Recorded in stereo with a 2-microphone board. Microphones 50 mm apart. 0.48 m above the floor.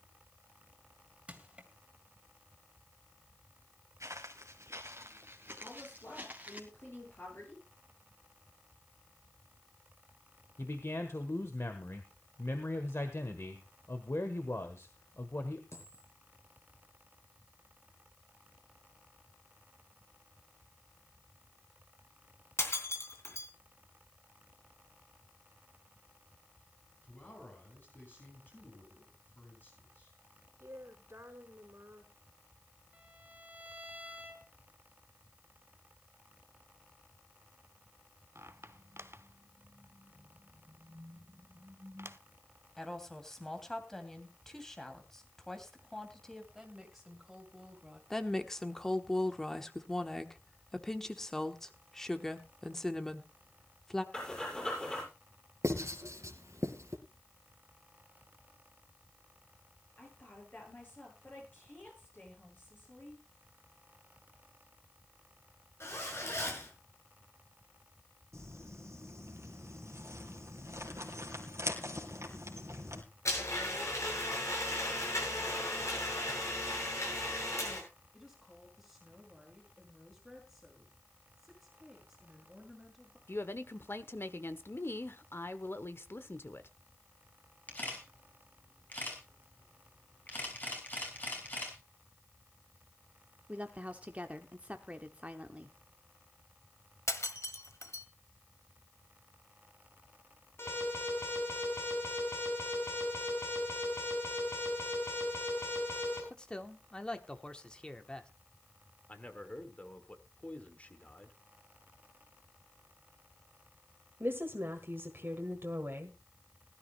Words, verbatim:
All this what? Including poverty? He began to lose memory, memory of his identity, of where he was, of what he... To our eyes, they seem too liberal, for instance. Here, darling Mama. Add also a small chopped onion, two shallots, twice the quantity of... Then mix some cold boiled rice. Then mix some cold boiled rice with one egg, a pinch of salt, sugar and cinnamon. Flat... I thought of that myself, but I can't stay home, Cicely. If you have any complaint to make against me, I will at least listen to it. We left the house together and separated silently. But still, I like the horses here best. I never heard, though, of what poison she died. Missus Matthews appeared in the doorway,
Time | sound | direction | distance
1.3 | crushing | 20° right (ahead or behind) | 2.5 m
4.0 | footsteps | 75° right (ahead or behind) | 2 m
5.6 | a woman speaking | 45° left (ahead or behind) | 8 m
10.6 | a man speaking | 60° left (ahead or behind) | 1.4 m
15.7 | a dropped coin | 65° left (ahead or behind) | 4.5 m
22.6 | breaking glass | 55° left (ahead or behind) | 3 m
27.0 | a man speaking | 40° left (ahead or behind) | 5 m
30.6 | a woman speaking | 55° right (ahead or behind) | 4 m
32.9 | a violin | 30° right (ahead or behind) | 2.5 m
38.4 | a squeak | 60° right (ahead or behind) | 0.7 m
42.8 | a woman speaking | 5° left (ahead or behind) | 3 m
46.5 | a woman speaking | centre (ahead or behind) | 3 m
48.1 | a woman speaking | 10° left (ahead or behind) | 1.0 m
54.1 | breathing | 20° left (ahead or behind) | 7 m
55.6 | writing | 75° right (ahead or behind) | 2.5 m
60.0 | a woman speaking | 40° left (ahead or behind) | 8 m
65.8 | a zipper | 55° left (ahead or behind) | 6.5 m
68.3 | crumpling | 65° right (ahead or behind) | 3 m
73.2 | a blender | 70° left (ahead or behind) | 8.5 m
78.1 | a woman speaking | 15° left (ahead or behind) | 5 m
83.3 | a woman speaking | 50° left (ahead or behind) | 1.0 m
87.7 | a camera shutter | 35° left (ahead or behind) | 5 m
93.5 | a woman speaking | 30° right (ahead or behind) | 0.8 m
97.1 | breaking glass | 70° left (ahead or behind) | 1.3 m
100.6 | an alarm | 55° left (ahead or behind) | 5.5 m
106.3 | a man speaking | 15° left (ahead or behind) | 1.0 m
109.1 | a man speaking | 25° left (ahead or behind) | 1.6 m
114.2 | a woman speaking | 45° right (ahead or behind) | 1.7 m